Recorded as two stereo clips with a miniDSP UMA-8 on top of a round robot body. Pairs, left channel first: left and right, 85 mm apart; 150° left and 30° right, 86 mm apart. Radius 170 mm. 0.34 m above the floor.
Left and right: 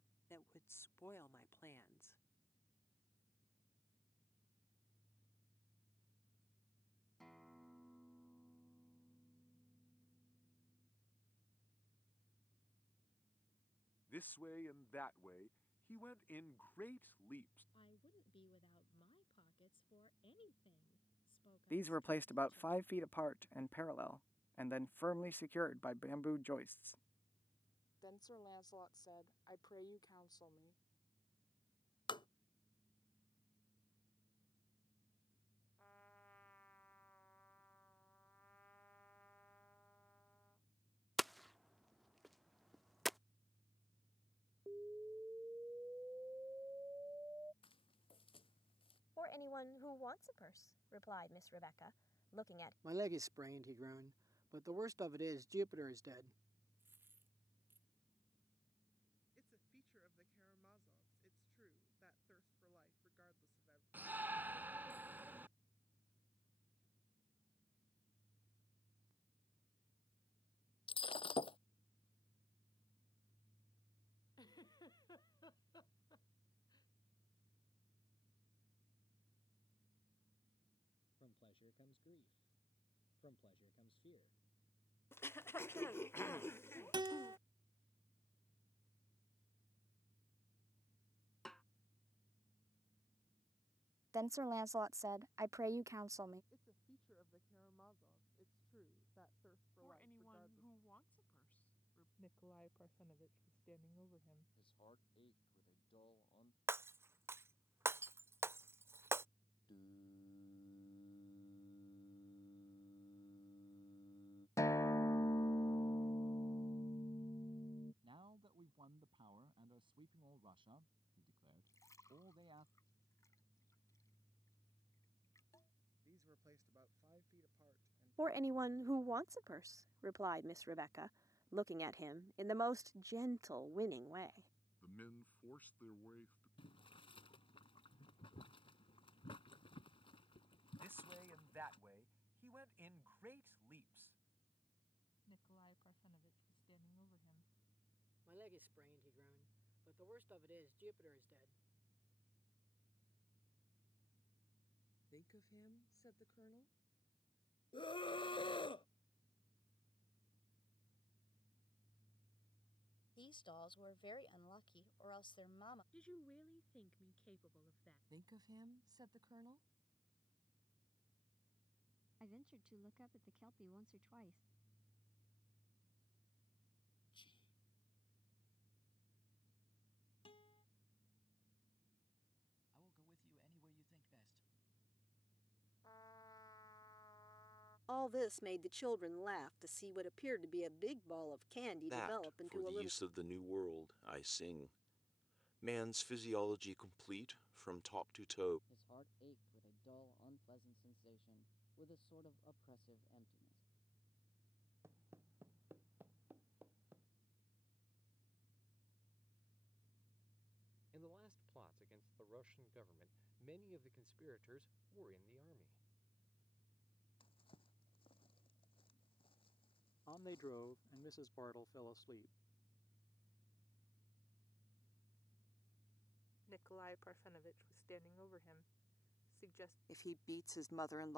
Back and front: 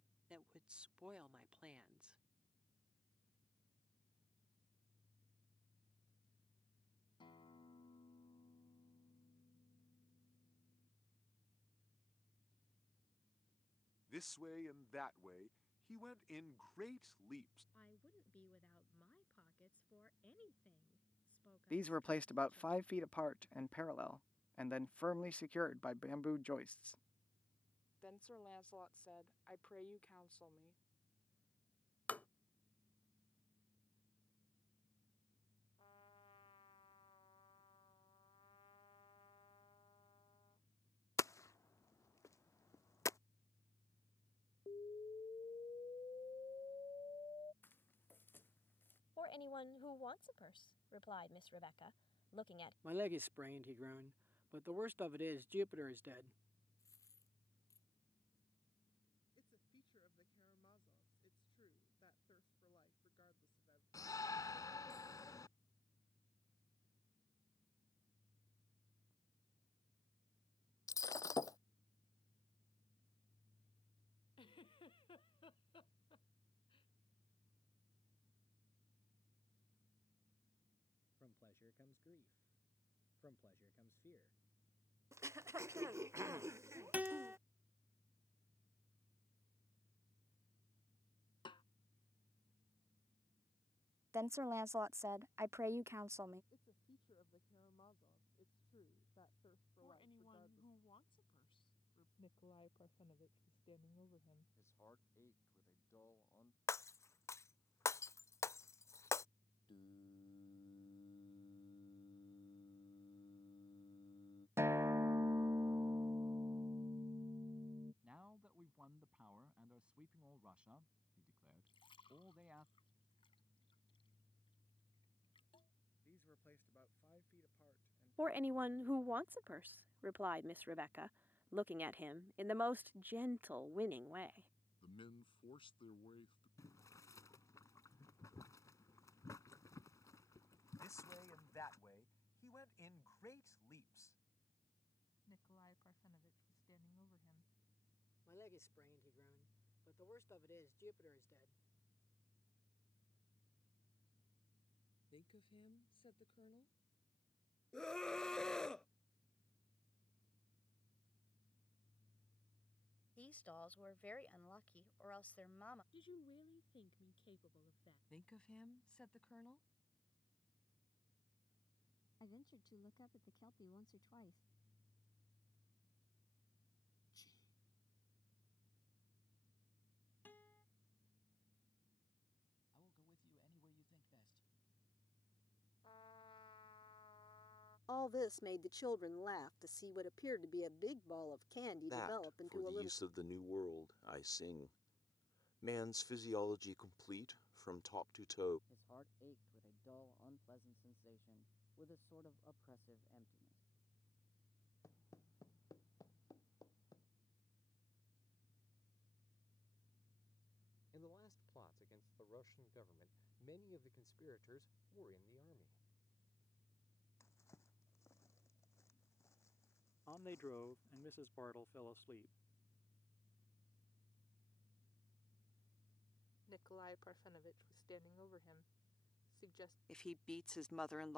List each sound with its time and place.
0.3 s a woman speaking: 45° left
7.2 s a guitar: 175° left
14.1 s a man speaking: 65° left
17.7 s a woman speaking: 75° left
21.7 s a man speaking: 100° left
28.0 s a woman speaking: 80° left
32.1 s tapping: 80° left
35.8 s a trumpet: 165° left
41.2 s hammering: straight behind
44.7 s an explosion: 165° right
47.6 s footsteps: 85° left
49.2 s a woman speaking: 140° left
52.8 s a man speaking: 80° right
56.8 s a dropped coin: 155° right
59.4 s a woman speaking: straight behind
63.9 s a shout: 160° right
70.9 s breaking glass: 100° left
74.4 s a giggle: 130° left
81.2 s a man speaking: 90° left
85.1 s throat clearing: 25° left
86.9 s a guitar: 100° right
91.5 s a snare drum: 175° left
94.1 s a woman speaking: 65° right
96.5 s a woman speaking: 175° left
99.8 s a woman speaking: 160° left
102.2 s a woman speaking: 165° left
104.6 s a man speaking: 90° left
106.7 s breaking glass: 150° right
109.7 s singing: 125° left
114.6 s a guitar: 35° left
118.0 s a man speaking: 105° right
121.7 s a splash: 140° left
126.0 s a man speaking: 140° right
128.2 s a woman speaking: 85° right
134.8 s a man speaking: 160° left
136.6 s boiling: 100° left
140.8 s a man speaking: 155° right
145.3 s a woman speaking: 105° left
148.3 s a man speaking: 155° right
155.1 s a woman speaking: 140° left
157.7 s a scream: 70° left
163.2 s a woman speaking: 80° left
165.9 s a woman speaking: 170° left
168.1 s a woman speaking: 130° right
172.2 s a woman speaking: 170° right
177.1 s whispering: 110° left
180.2 s a guitar: 80° left
182.7 s a man speaking: straight behind
185.8 s a trumpet: 135° left
187.9 s a woman speaking: 175° left
191.9 s a man speaking: 175° left
198.7 s a man speaking: 85° left
204.8 s footsteps: 150° right; by 207.1 s 165° right
210.9 s a man speaking: 170° right
217.2 s a drawer: 95° left
220.1 s a man speaking: 100° left
226.5 s a woman speaking: 140° left
229.9 s a woman speaking: 75° left